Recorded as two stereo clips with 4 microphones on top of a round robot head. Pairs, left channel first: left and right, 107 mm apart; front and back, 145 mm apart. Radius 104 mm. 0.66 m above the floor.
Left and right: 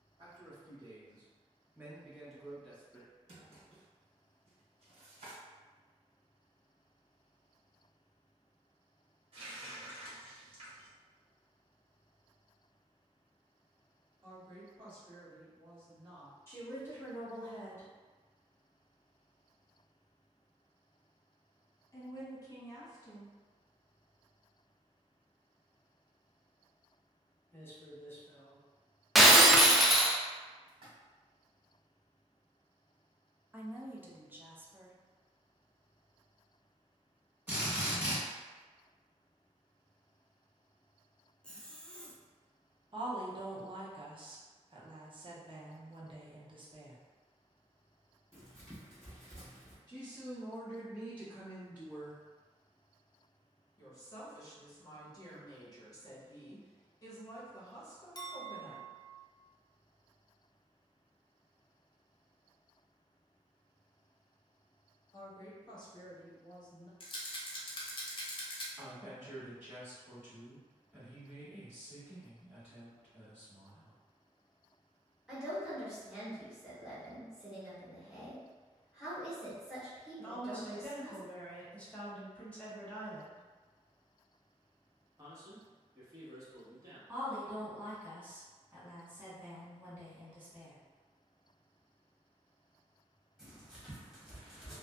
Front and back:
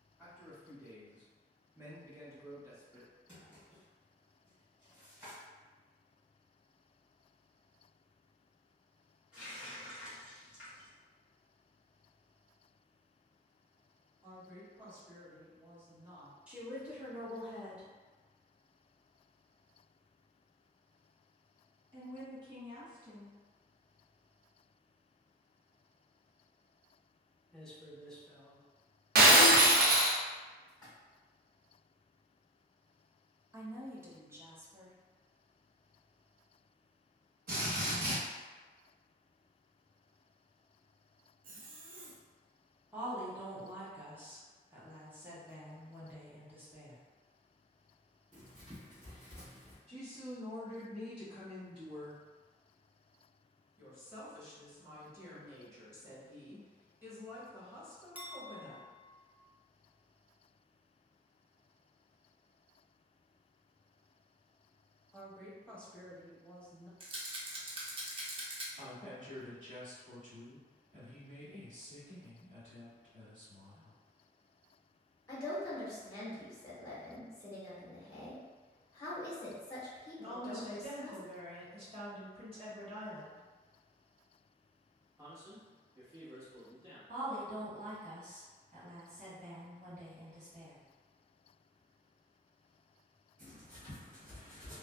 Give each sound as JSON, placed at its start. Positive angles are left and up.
{"t": 0.2, "sound": "a man speaking", "azimuth_deg": -105, "distance_m": 1.5}
{"t": 3.3, "sound": "a drawer", "azimuth_deg": -105, "distance_m": 1.5}
{"t": 9.3, "sound": "a running tap", "azimuth_deg": -100, "distance_m": 1.1}
{"t": 14.2, "sound": "a woman speaking", "azimuth_deg": -105, "distance_m": 1.6}
{"t": 16.5, "sound": "a woman speaking", "azimuth_deg": 105, "distance_m": 1.2}
{"t": 21.9, "sound": "a woman speaking", "azimuth_deg": 130, "distance_m": 1.4}
{"t": 27.5, "sound": "a man speaking", "azimuth_deg": 75, "distance_m": 0.8}
{"t": 29.1, "sound": "breaking glass", "azimuth_deg": 180, "distance_m": 0.5}
{"t": 30.7, "sound": "a splash", "azimuth_deg": -120, "distance_m": 1.4}
{"t": 33.5, "sound": "a woman speaking", "azimuth_deg": -135, "distance_m": 0.6}
{"t": 37.5, "sound": "a drill", "azimuth_deg": -160, "distance_m": 1.6}
{"t": 41.4, "sound": "a zipper", "azimuth_deg": 170, "distance_m": 0.6}
{"t": 42.9, "sound": "a woman speaking", "azimuth_deg": -105, "distance_m": 0.8}
{"t": 48.3, "sound": "writing", "azimuth_deg": -140, "distance_m": 1.4}
{"t": 49.9, "sound": "a woman speaking", "azimuth_deg": -160, "distance_m": 1.2}
{"t": 53.8, "sound": "a woman speaking", "azimuth_deg": 115, "distance_m": 1.3}
{"t": 58.1, "sound": "a clink", "azimuth_deg": 105, "distance_m": 0.6}
{"t": 65.1, "sound": "a woman speaking", "azimuth_deg": 75, "distance_m": 0.9}
{"t": 67.0, "sound": "a rattle", "azimuth_deg": 125, "distance_m": 0.5}
{"t": 68.8, "sound": "a woman speaking", "azimuth_deg": -170, "distance_m": 1.7}
{"t": 75.3, "sound": "a woman speaking", "azimuth_deg": -10, "distance_m": 1.0}
{"t": 80.2, "sound": "a woman speaking", "azimuth_deg": 160, "distance_m": 1.3}
{"t": 85.2, "sound": "a man speaking", "azimuth_deg": -130, "distance_m": 1.4}
{"t": 87.1, "sound": "a woman speaking", "azimuth_deg": -160, "distance_m": 1.8}
{"t": 93.4, "sound": "writing", "azimuth_deg": -175, "distance_m": 1.3}